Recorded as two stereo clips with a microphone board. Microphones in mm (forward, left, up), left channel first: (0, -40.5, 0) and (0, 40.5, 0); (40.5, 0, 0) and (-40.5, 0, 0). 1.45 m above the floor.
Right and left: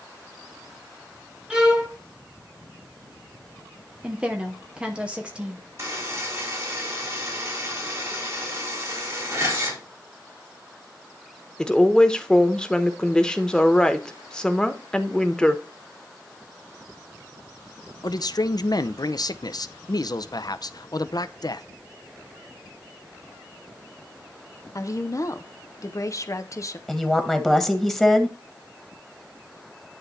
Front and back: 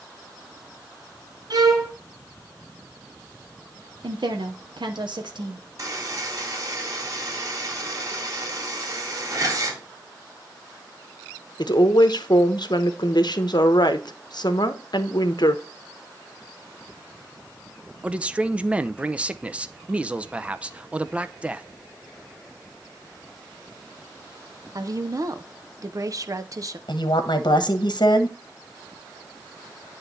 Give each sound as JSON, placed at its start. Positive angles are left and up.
{"t": 1.5, "sound": "a violin", "azimuth_deg": 160, "distance_m": 2.5}
{"t": 4.0, "sound": "a woman speaking", "azimuth_deg": 165, "distance_m": 1.0}
{"t": 5.8, "sound": "a buzzer", "azimuth_deg": 135, "distance_m": 4.0}
{"t": 11.6, "sound": "a woman speaking", "azimuth_deg": -10, "distance_m": 0.9}
{"t": 18.0, "sound": "a man speaking", "azimuth_deg": -105, "distance_m": 0.5}
{"t": 24.8, "sound": "a woman speaking", "azimuth_deg": -135, "distance_m": 0.7}
{"t": 26.9, "sound": "a woman speaking", "azimuth_deg": -5, "distance_m": 1.0}